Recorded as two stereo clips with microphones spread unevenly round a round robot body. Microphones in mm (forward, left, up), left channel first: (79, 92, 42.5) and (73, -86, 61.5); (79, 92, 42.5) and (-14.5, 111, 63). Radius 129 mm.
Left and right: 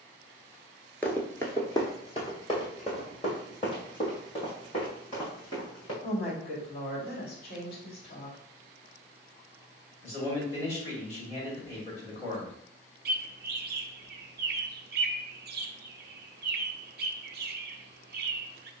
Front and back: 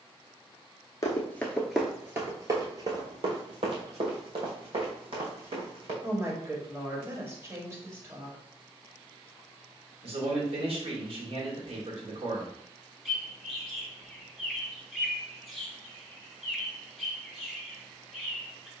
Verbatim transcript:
Oh my good Lord, let us change this talk. As the woman finished reading, she handed the paper to the coroner.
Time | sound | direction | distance
1.0 | running footsteps | straight ahead | 0.7 m
6.0 | a woman speaking | 100° left | 1.8 m
10.0 | a man speaking | 145° left | 2 m
13.1 | a bird | 90° right | 0.5 m